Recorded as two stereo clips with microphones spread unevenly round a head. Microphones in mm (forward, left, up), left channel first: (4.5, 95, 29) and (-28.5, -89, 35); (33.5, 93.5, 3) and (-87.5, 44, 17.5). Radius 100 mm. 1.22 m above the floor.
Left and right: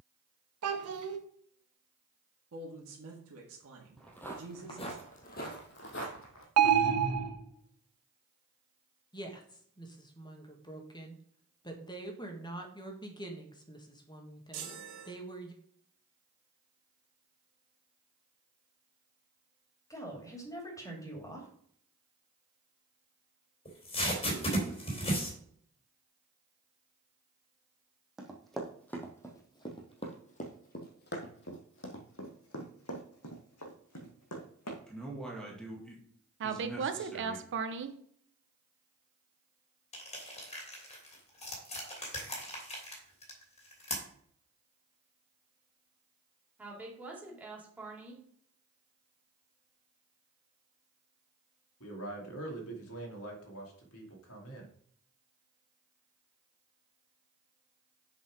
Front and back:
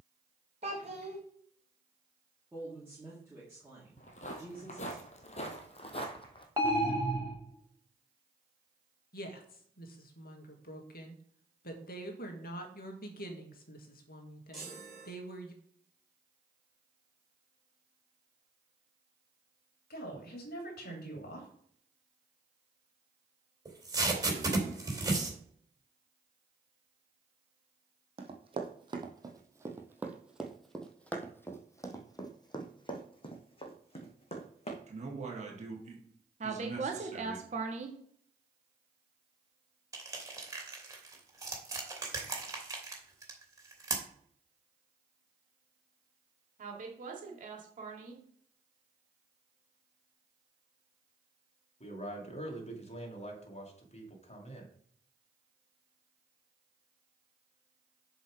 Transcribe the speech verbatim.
Holden Smith to exclaim, Jesus is... Yes, Missus Munger broke in, but they were not your beginnings, Missus Wilmington. They were... Galloway has never turned you off. To know what I do... How big was it? Asked Barney. How big was it? Asked Barney. We arrived early because Lena liked to watch the people come in.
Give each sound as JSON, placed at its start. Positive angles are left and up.
{"t": 0.6, "sound": "a child speaking", "azimuth_deg": -95, "distance_m": 1.4}
{"t": 2.5, "sound": "a woman speaking", "azimuth_deg": -75, "distance_m": 1.8}
{"t": 4.0, "sound": "footsteps", "azimuth_deg": -10, "distance_m": 1.7}
{"t": 6.6, "sound": "an alarm", "azimuth_deg": -85, "distance_m": 1.5}
{"t": 9.1, "sound": "a woman speaking", "azimuth_deg": 10, "distance_m": 1.5}
{"t": 14.5, "sound": "a chime", "azimuth_deg": -70, "distance_m": 2.0}
{"t": 19.9, "sound": "a woman speaking", "azimuth_deg": 5, "distance_m": 2.5}
{"t": 23.6, "sound": "tape being pulled", "azimuth_deg": 140, "distance_m": 3.5}
{"t": 28.2, "sound": "running footsteps", "azimuth_deg": 175, "distance_m": 2.0}
{"t": 34.9, "sound": "a man speaking", "azimuth_deg": 165, "distance_m": 2.0}
{"t": 36.4, "sound": "a woman speaking", "azimuth_deg": -105, "distance_m": 1.1}
{"t": 39.9, "sound": "crushing", "azimuth_deg": 140, "distance_m": 3.0}
{"t": 46.6, "sound": "a woman speaking", "azimuth_deg": 175, "distance_m": 2.5}
{"t": 51.8, "sound": "a man speaking", "azimuth_deg": 60, "distance_m": 2.5}